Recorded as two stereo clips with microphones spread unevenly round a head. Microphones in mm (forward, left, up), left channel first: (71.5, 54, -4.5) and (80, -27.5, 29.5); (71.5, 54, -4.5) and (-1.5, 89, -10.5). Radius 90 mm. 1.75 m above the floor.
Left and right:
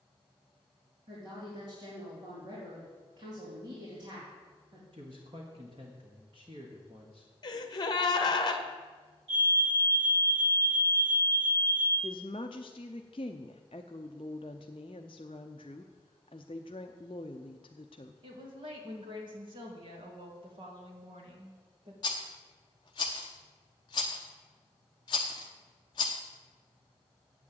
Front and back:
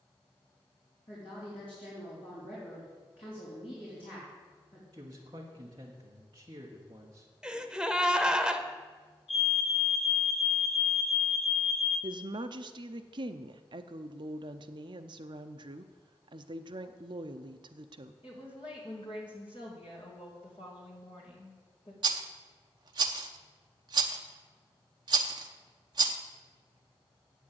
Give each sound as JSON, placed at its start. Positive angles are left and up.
{"t": 1.1, "sound": "a woman speaking", "azimuth_deg": -85, "distance_m": 4.0}
{"t": 4.9, "sound": "a man speaking", "azimuth_deg": -145, "distance_m": 1.3}
{"t": 7.4, "sound": "a gasp", "azimuth_deg": 75, "distance_m": 1.0}
{"t": 9.3, "sound": "a fire alarm", "azimuth_deg": -70, "distance_m": 4.0}
{"t": 12.0, "sound": "a woman speaking", "azimuth_deg": 160, "distance_m": 0.5}
{"t": 18.2, "sound": "a woman speaking", "azimuth_deg": -85, "distance_m": 2.5}
{"t": 22.0, "sound": "a rattle", "azimuth_deg": 165, "distance_m": 0.7}